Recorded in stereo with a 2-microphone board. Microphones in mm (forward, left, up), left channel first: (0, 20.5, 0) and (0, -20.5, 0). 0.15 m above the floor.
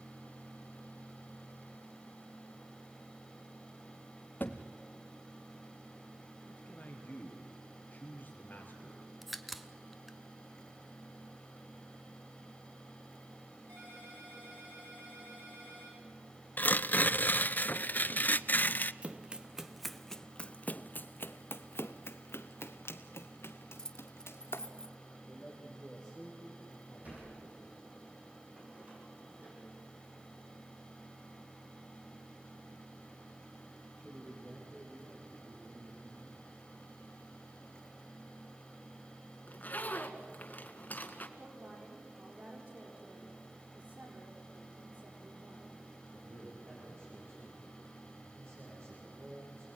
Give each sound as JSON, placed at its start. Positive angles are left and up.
{"t": 4.4, "sound": "a thud", "side_deg": 45, "distance_m": 1.8}
{"t": 6.5, "sound": "a man speaking", "side_deg": 40, "distance_m": 3.5}
{"t": 9.2, "sound": "a crack", "side_deg": 0, "distance_m": 0.9}
{"t": 13.7, "sound": "a ringtone", "side_deg": -75, "distance_m": 8.5}
{"t": 16.6, "sound": "tearing paper", "side_deg": 45, "distance_m": 0.5}
{"t": 19.0, "sound": "running footsteps", "side_deg": -30, "distance_m": 0.9}
{"t": 23.8, "sound": "keys jangling", "side_deg": 15, "distance_m": 0.8}
{"t": 25.3, "sound": "a man speaking", "side_deg": -15, "distance_m": 5.5}
{"t": 27.0, "sound": "a sliding door", "side_deg": -40, "distance_m": 8.0}
{"t": 34.0, "sound": "a man speaking", "side_deg": -35, "distance_m": 4.5}
{"t": 39.5, "sound": "a zipper", "side_deg": 45, "distance_m": 2.0}
{"t": 41.4, "sound": "a woman speaking", "side_deg": -45, "distance_m": 7.5}
{"t": 46.1, "sound": "a man speaking", "side_deg": -80, "distance_m": 8.5}